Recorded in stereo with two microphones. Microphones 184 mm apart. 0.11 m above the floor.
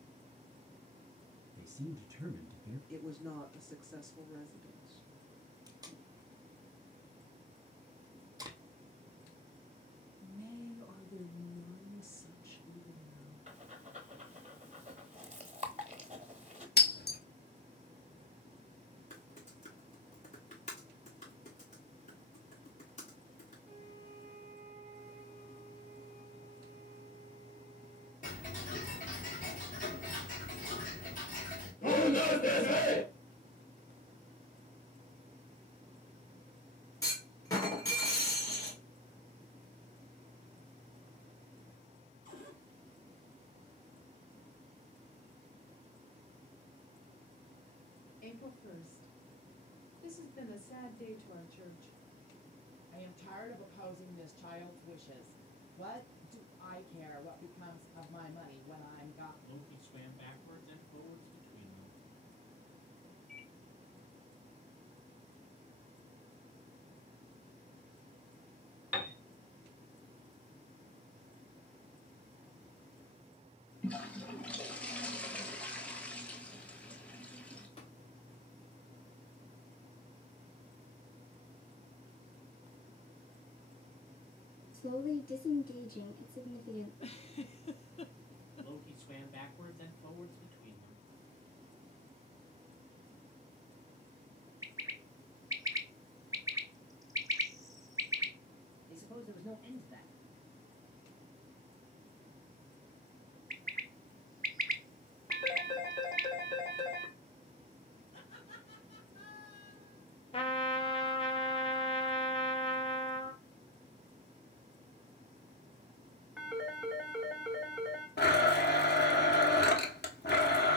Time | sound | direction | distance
1.5 | a woman speaking | 20° right (ahead or behind) | 1.4 m
2.9 | a woman speaking | centre (ahead or behind) | 1.9 m
5.7 | tape being pulled | 20° right (ahead or behind) | 1.1 m
10.2 | a woman speaking | 15° left (ahead or behind) | 1.5 m
13.5 | breathing | 40° right (ahead or behind) | 0.9 m
16.8 | breaking glass | 60° left (ahead or behind) | 0.6 m
19.1 | typing on a keyboard | 40° left (ahead or behind) | 2 m
23.6 | a flute | 40° left (ahead or behind) | 2 m
28.2 | ticking | 45° left (ahead or behind) | 2 m
31.8 | a shout | 45° left (ahead or behind) | 1.8 m
37.0 | a clunk | 20° left (ahead or behind) | 2 m
42.2 | a cupboard door | 45° left (ahead or behind) | 3 m
48.2 | a woman speaking | 50° left (ahead or behind) | 3 m
52.9 | a woman speaking | 50° left (ahead or behind) | 2.5 m
59.4 | a man speaking | 35° left (ahead or behind) | 3 m
63.3 | a microwave | 5° right (ahead or behind) | 1.1 m
68.9 | a piano | 10° right (ahead or behind) | 1.3 m
73.8 | a toilet flushing | 5° left (ahead or behind) | 0.9 m
77.8 | tapping | 30° left (ahead or behind) | 2 m
84.7 | a woman speaking | 50° left (ahead or behind) | 2.5 m
87.0 | a giggle | 35° left (ahead or behind) | 0.5 m
88.6 | a man speaking | 45° left (ahead or behind) | 3 m
94.6 | a bird | 20° right (ahead or behind) | 0.8 m
98.9 | a man speaking | 15° left (ahead or behind) | 1.7 m
103.5 | a bird | 50° right (ahead or behind) | 0.6 m
105.3 | a phone ringing | 25° left (ahead or behind) | 2.0 m
108.1 | laughter | 35° left (ahead or behind) | 3.5 m
110.3 | a trumpet | 30° left (ahead or behind) | 1.0 m
116.4 | a phone ringing | 5° right (ahead or behind) | 1.0 m
118.2 | a blender | 65° left (ahead or behind) | 0.8 m